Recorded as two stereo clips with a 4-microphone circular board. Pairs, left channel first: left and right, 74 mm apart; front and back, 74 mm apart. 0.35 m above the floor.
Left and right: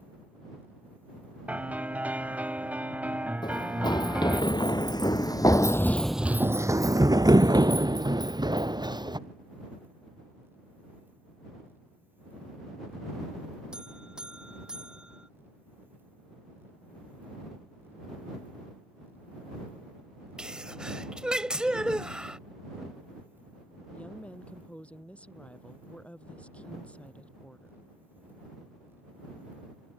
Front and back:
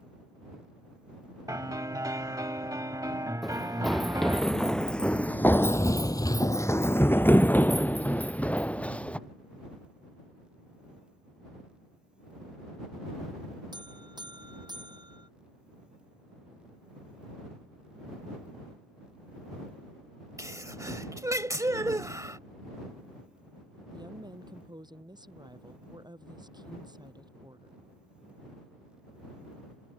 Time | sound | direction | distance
1.5 | a piano | 155° right | ?
3.4 | running footsteps | 90° left | ?
13.7 | a buzzer | 170° right | ?
20.4 | a sneeze | 165° right | ?
23.9 | a woman speaking | 165° left | ?